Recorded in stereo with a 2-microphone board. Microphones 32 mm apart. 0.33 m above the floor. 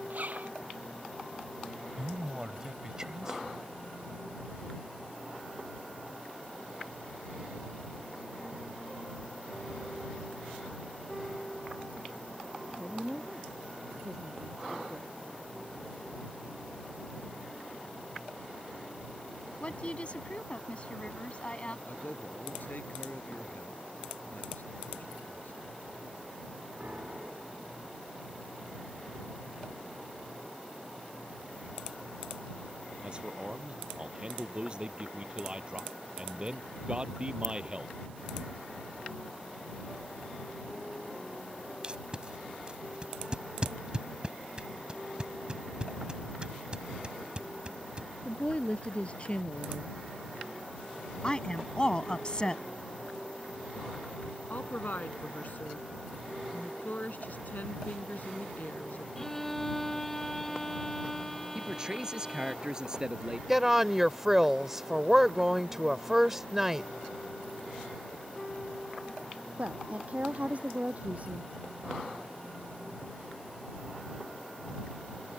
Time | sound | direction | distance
0.1 | a zipper | 55° right (ahead or behind) | ?
2.0 | a man speaking | 20° right (ahead or behind) | ?
12.6 | a woman speaking | 20° right (ahead or behind) | ?
19.6 | a woman speaking | 40° left (ahead or behind) | ?
21.9 | a man speaking | 65° left (ahead or behind) | ?
26.8 | a piano | 45° right (ahead or behind) | ?
33.0 | a man speaking | 30° right (ahead or behind) | ?
37.4 | a ringtone | centre (ahead or behind) | ?
41.8 | tape being pulled | 30° right (ahead or behind) | ?
48.2 | a woman speaking | 35° left (ahead or behind) | ?
51.2 | a woman speaking | 30° left (ahead or behind) | ?
54.5 | a woman speaking | 60° left (ahead or behind) | ?
59.1 | a violin | 10° left (ahead or behind) | ?
61.5 | a man speaking | 25° right (ahead or behind) | ?
63.5 | a woman speaking | 15° right (ahead or behind) | ?
69.6 | a woman speaking | 45° right (ahead or behind) | ?